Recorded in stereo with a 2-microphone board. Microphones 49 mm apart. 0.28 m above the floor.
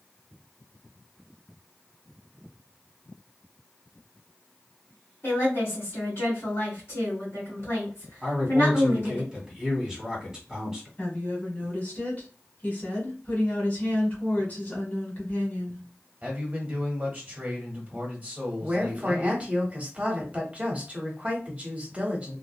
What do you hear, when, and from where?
5.2 s a woman speaking: 50° left (ahead or behind), 1.8 m
8.2 s a man speaking: 10° right (ahead or behind), 1.5 m
11.0 s a woman speaking: 35° left (ahead or behind), 1.5 m
16.2 s a man speaking: 30° right (ahead or behind), 1.2 m
18.6 s a woman speaking: 30° right (ahead or behind), 1.1 m